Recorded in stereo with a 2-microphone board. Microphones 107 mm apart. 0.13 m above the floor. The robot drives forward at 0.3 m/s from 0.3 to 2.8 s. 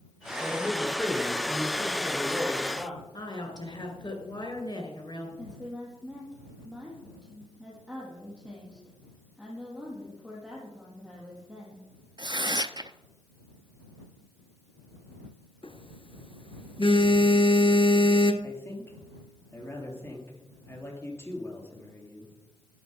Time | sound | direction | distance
0.4 | a man speaking | 10° left (ahead or behind) | 2.5 m
3.1 | a woman speaking | 45° left (ahead or behind) | 2 m
5.4 | a woman speaking | 10° right (ahead or behind) | 3.5 m
12.2 | tearing paper | 40° right (ahead or behind) | 0.5 m
15.6 | a phone buzzing | 55° left (ahead or behind) | 0.9 m
18.4 | a man speaking | 25° left (ahead or behind) | 3 m